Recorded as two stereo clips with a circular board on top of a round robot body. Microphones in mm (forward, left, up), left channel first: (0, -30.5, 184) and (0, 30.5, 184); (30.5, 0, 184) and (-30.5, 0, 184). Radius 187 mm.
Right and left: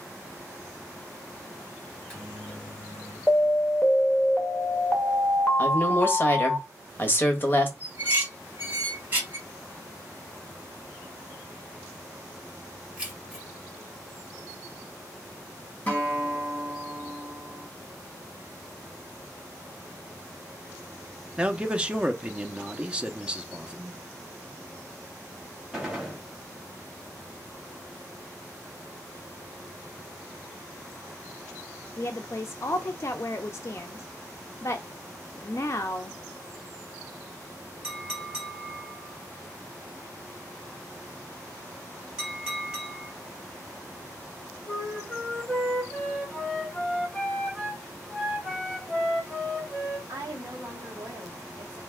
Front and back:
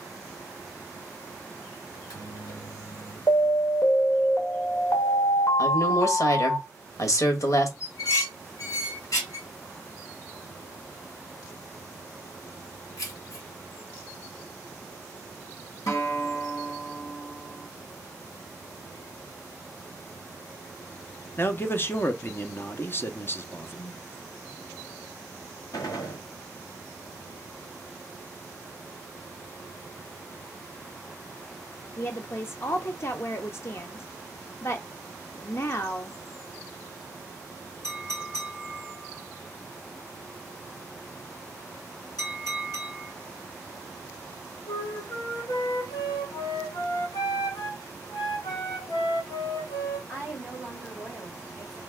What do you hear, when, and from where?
1.9 s a microwave: 15° right, 2.0 m
3.3 s an alarm: 20° right, 1.6 m
5.6 s a woman speaking: 30° right, 1.4 m
7.8 s dishes clattering: 25° left, 2.5 m
13.0 s keys jangling: 20° left, 2.5 m
15.9 s a guitar: 25° right, 2 m
21.4 s a man speaking: 25° left, 0.9 m
25.7 s a gunshot: 10° left, 1.6 m
32.0 s a woman speaking: 45° right, 0.6 m
37.8 s a clink: 10° left, 2.5 m
44.7 s a flute: 10° right, 1.0 m
50.1 s a woman speaking: 55° left, 1.9 m